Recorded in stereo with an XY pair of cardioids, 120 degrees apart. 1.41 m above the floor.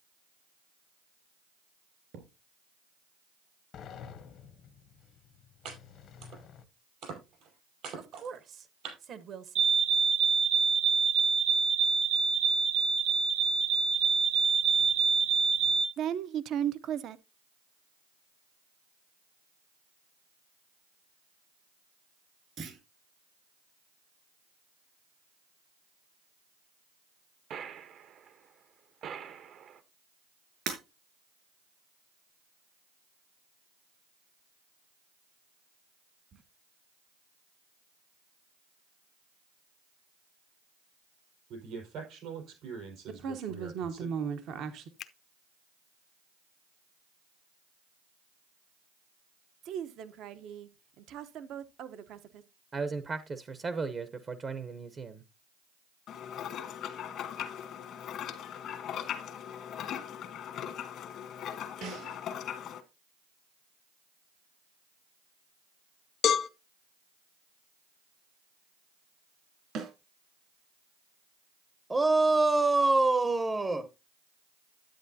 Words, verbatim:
Of course, said Wilson. Then he turned to Cosette. With the affectional experiences. The present was not the moment for actually. Seize them, cried he, and tossed them both over the precipice. I was in practice for several years before joining the museum. Oh!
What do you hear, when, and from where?
2.1 s a thud: 65° right, 3.5 m
3.7 s a sliding door: 65° left, 0.9 m
5.7 s chopping: 70° right, 5 m
8.0 s a woman speaking: 55° right, 1.1 m
9.6 s a fire alarm: 70° right, 4.5 m
16.0 s a woman speaking: 60° right, 0.7 m
22.6 s a clunk: 60° right, 2 m
27.5 s a gunshot: 55° right, 1.0 m
30.7 s breaking glass: 70° right, 4.5 m
36.3 s a squeak: 55° right, 1.9 m
41.5 s a man speaking: 70° right, 4.5 m
43.1 s a woman speaking: 65° right, 1.0 m
45.0 s a finger snap: 60° left, 0.6 m
49.6 s a woman speaking: 65° right, 0.9 m
52.7 s a man speaking: 30° right, 0.7 m
56.1 s dishes clattering: 65° left, 1.2 m
61.8 s a snare drum: 65° right, 3.5 m
66.2 s a cowbell: 55° left, 0.6 m
69.8 s a snare drum: 65° right, 3 m
71.9 s a shout: 15° right, 0.7 m